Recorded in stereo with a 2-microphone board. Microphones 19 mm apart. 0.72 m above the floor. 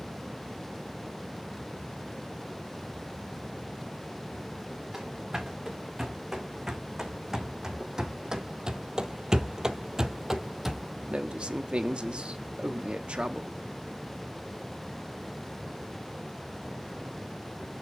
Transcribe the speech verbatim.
Noticing things is only a trouble.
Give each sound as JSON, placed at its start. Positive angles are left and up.
{"t": 4.9, "sound": "running footsteps", "side_deg": -20, "distance_m": 3.5}
{"t": 11.1, "sound": "a man speaking", "side_deg": -55, "distance_m": 0.9}